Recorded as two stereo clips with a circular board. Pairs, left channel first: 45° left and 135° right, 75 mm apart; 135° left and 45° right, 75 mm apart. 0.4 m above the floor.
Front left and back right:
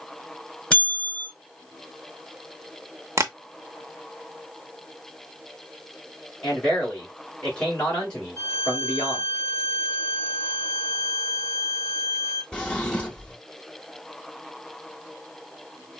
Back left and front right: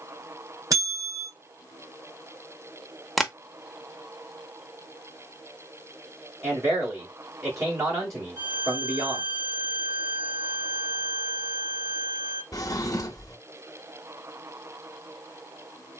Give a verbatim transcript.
And verily, it came not unto me from the beyond.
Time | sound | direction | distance
0.7 | a bell | 25° right | 2.0 m
3.2 | tapping | 135° right | 0.6 m
6.4 | a man speaking | 20° right | 1.6 m
8.4 | a violin | 5° right | 1.7 m
12.5 | a drawer | 120° left | 0.7 m